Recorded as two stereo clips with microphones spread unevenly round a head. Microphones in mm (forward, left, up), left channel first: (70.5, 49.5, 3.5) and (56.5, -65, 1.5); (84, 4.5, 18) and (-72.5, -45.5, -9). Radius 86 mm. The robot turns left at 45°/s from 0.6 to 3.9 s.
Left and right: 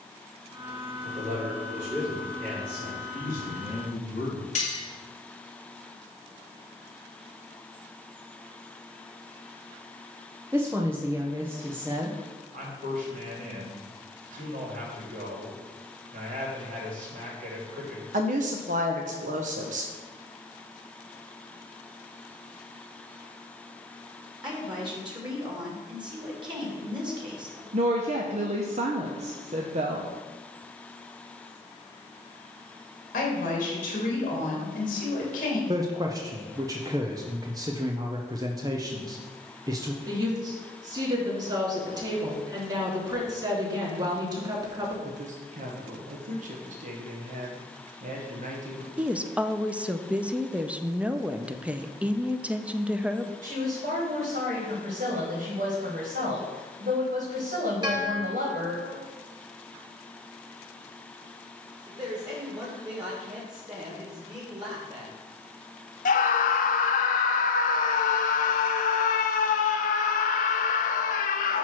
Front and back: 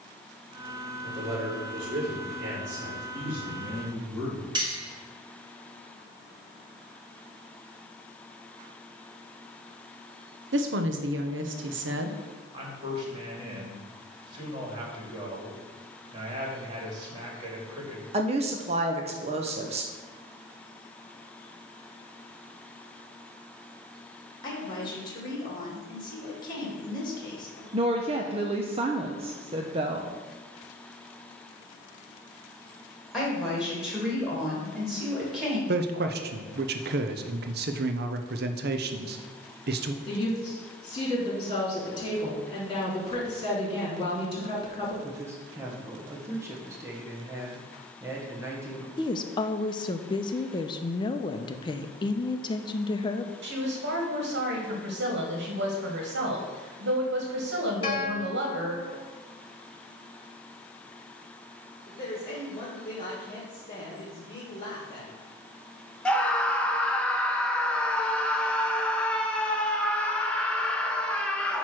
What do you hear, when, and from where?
1.0 s a man speaking: 90° right, 4 m; by 3.0 s straight behind, 4 m
3.1 s a man speaking: 140° left, 3 m; by 4.5 s 105° left, 3 m
4.5 s cutlery clinking: 130° left, 1.9 m
10.5 s a woman speaking: 175° right, 0.8 m
12.5 s a man speaking: 95° right, 2.5 m
18.1 s a woman speaking: 105° right, 0.8 m
24.4 s a woman speaking: 45° right, 2.0 m
27.7 s a woman speaking: 105° right, 0.6 m
33.1 s a woman speaking: 110° left, 2.5 m
35.7 s a man speaking: 165° right, 0.7 m
40.0 s a woman speaking: 45° right, 3.5 m
45.0 s a man speaking: 85° right, 1.2 m
49.0 s a woman speaking: 20° right, 0.6 m
53.4 s a woman speaking: 145° right, 1.6 m
57.8 s a guitar: 45° right, 2 m
61.9 s a man speaking: 45° right, 1.8 m
66.0 s a scream: 100° left, 0.7 m